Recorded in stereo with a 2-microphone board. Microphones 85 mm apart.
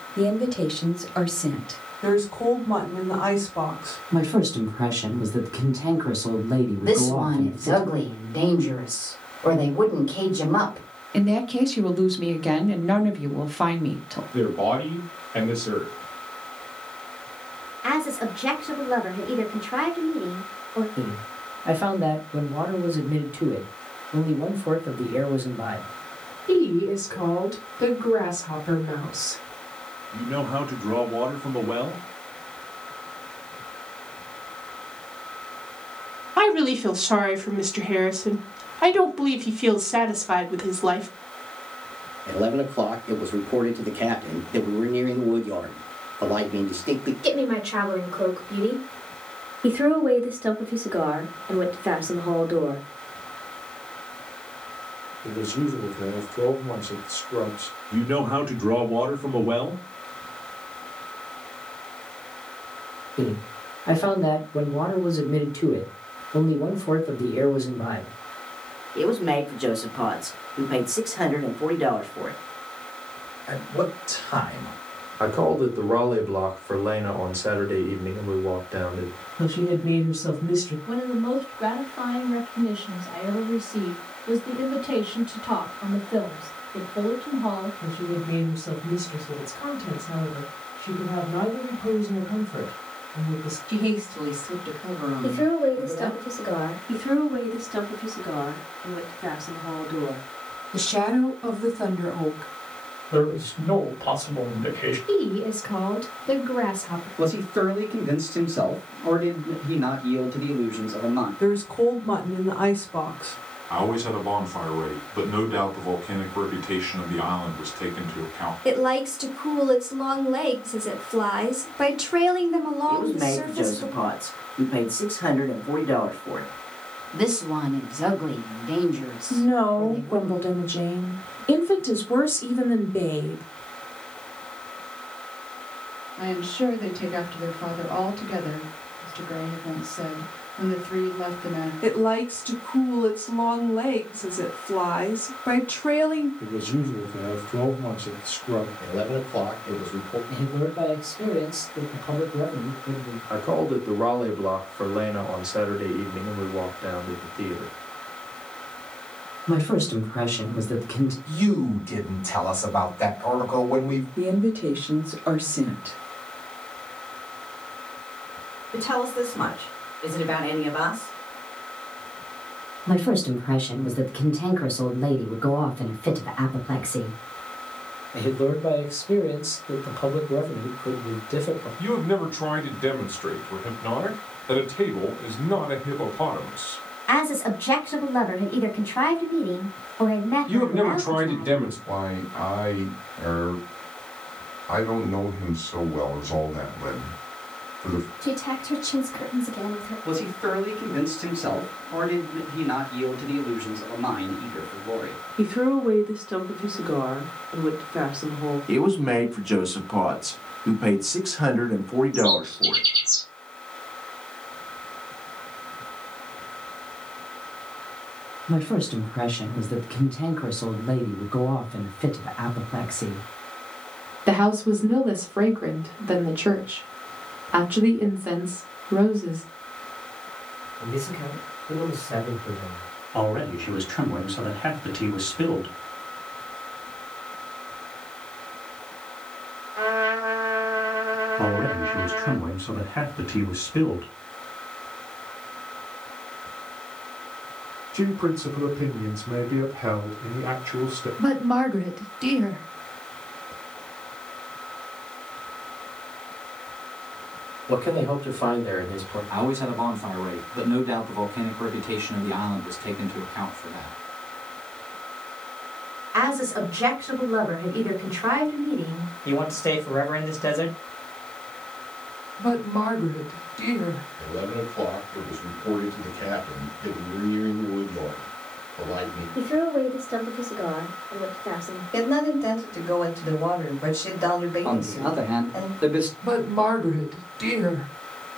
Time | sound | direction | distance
0.2 | a woman speaking | 5° left (ahead or behind) | 0.8 m
2.0 | a woman speaking | 35° left (ahead or behind) | 1.8 m
4.1 | a woman speaking | 45° right (ahead or behind) | 1.2 m
6.8 | a woman speaking | 35° left (ahead or behind) | 1.7 m
11.1 | a woman speaking | centre (ahead or behind) | 0.7 m
14.3 | a man speaking | 15° left (ahead or behind) | 1.2 m
17.8 | a woman speaking | 10° right (ahead or behind) | 0.7 m
21.0 | a man speaking | 25° right (ahead or behind) | 0.8 m
26.5 | a woman speaking | 40° left (ahead or behind) | 1.6 m
30.1 | a man speaking | 25° right (ahead or behind) | 0.8 m
36.4 | a woman speaking | 5° right (ahead or behind) | 0.7 m
42.3 | a man speaking | 30° right (ahead or behind) | 0.8 m
47.2 | a woman speaking | 15° right (ahead or behind) | 1.7 m
49.6 | a woman speaking | 25° right (ahead or behind) | 0.8 m
55.2 | a man speaking | 35° left (ahead or behind) | 0.9 m
57.9 | a man speaking | 25° right (ahead or behind) | 0.9 m
63.2 | a man speaking | 45° left (ahead or behind) | 1.3 m
69.0 | a man speaking | 5° right (ahead or behind) | 0.8 m
73.5 | a man speaking | 40° left (ahead or behind) | 1.8 m
75.2 | a man speaking | 30° right (ahead or behind) | 1.1 m
79.4 | a woman speaking | 40° left (ahead or behind) | 1.9 m
80.9 | a woman speaking | 15° right (ahead or behind) | 1.2 m
87.8 | a woman speaking | 45° left (ahead or behind) | 1.8 m
93.7 | a woman speaking | 20° right (ahead or behind) | 0.9 m
95.2 | a woman speaking | 45° left (ahead or behind) | 1.6 m
96.9 | a woman speaking | 10° right (ahead or behind) | 0.9 m
100.7 | a woman speaking | 5° left (ahead or behind) | 0.9 m
103.1 | a man speaking | 35° left (ahead or behind) | 1.9 m
105.1 | a woman speaking | 15° left (ahead or behind) | 0.9 m
107.2 | a man speaking | 30° right (ahead or behind) | 1.7 m
111.4 | a woman speaking | 20° left (ahead or behind) | 0.9 m
113.7 | a man speaking | 15° right (ahead or behind) | 1.8 m
118.7 | a woman speaking | 10° right (ahead or behind) | 0.7 m
122.9 | a man speaking | 25° left (ahead or behind) | 1.5 m
127.1 | a woman speaking | 10° right (ahead or behind) | 0.7 m
129.3 | a woman speaking | 25° left (ahead or behind) | 0.8 m
136.2 | a woman speaking | 10° left (ahead or behind) | 1.5 m
141.8 | a woman speaking | 20° left (ahead or behind) | 0.7 m
146.4 | a man speaking | 20° left (ahead or behind) | 0.9 m
148.8 | a man speaking | 20° left (ahead or behind) | 0.9 m
150.3 | a man speaking | 10° left (ahead or behind) | 1.6 m
153.3 | a man speaking | 10° right (ahead or behind) | 0.9 m
159.5 | a woman speaking | 35° left (ahead or behind) | 1.4 m
161.2 | a man speaking | 25° left (ahead or behind) | 2.0 m
164.2 | a woman speaking | 25° right (ahead or behind) | 0.9 m
168.7 | a woman speaking | 25° left (ahead or behind) | 1.8 m
172.9 | a woman speaking | 20° left (ahead or behind) | 1.3 m
178.1 | a man speaking | 35° left (ahead or behind) | 0.9 m
181.8 | a man speaking | 25° left (ahead or behind) | 0.9 m
187.1 | a woman speaking | 30° left (ahead or behind) | 1.1 m
190.5 | a man speaking | 25° right (ahead or behind) | 1.6 m
191.9 | a man speaking | 35° left (ahead or behind) | 1.9 m
198.2 | a woman speaking | 45° left (ahead or behind) | 1.6 m
200.1 | a man speaking | 20° right (ahead or behind) | 1.8 m
205.4 | a woman speaking | 15° right (ahead or behind) | 0.7 m
208.7 | a man speaking | 5° right (ahead or behind) | 0.8 m
212.1 | a bird | 55° right (ahead or behind) | 0.8 m
218.5 | a woman speaking | 15° left (ahead or behind) | 0.7 m
224.3 | a woman speaking | 25° right (ahead or behind) | 0.8 m
230.8 | a man speaking | 35° left (ahead or behind) | 2 m
233.1 | a man speaking | 5° left (ahead or behind) | 1.3 m
239.8 | a trumpet | 35° right (ahead or behind) | 1.4 m
241.4 | a man speaking | 35° left (ahead or behind) | 2 m
247.9 | a man speaking | 30° right (ahead or behind) | 1.0 m
251.2 | a woman speaking | 10° right (ahead or behind) | 0.9 m
257.7 | a man speaking | 35° left (ahead or behind) | 1.8 m
259.3 | a man speaking | 35° right (ahead or behind) | 1.4 m
266.1 | a woman speaking | 30° right (ahead or behind) | 1.6 m
269.2 | a man speaking | 35° left (ahead or behind) | 1.0 m
272.4 | a woman speaking | 40° left (ahead or behind) | 1.0 m
274.2 | a man speaking | 40° left (ahead or behind) | 1.9 m
279.4 | a woman speaking | 25° right (ahead or behind) | 1.2 m
281.9 | a woman speaking | 35° left (ahead or behind) | 1.7 m
284.6 | a man speaking | 20° right (ahead or behind) | 0.9 m
286.2 | a woman speaking | centre (ahead or behind) | 1.5 m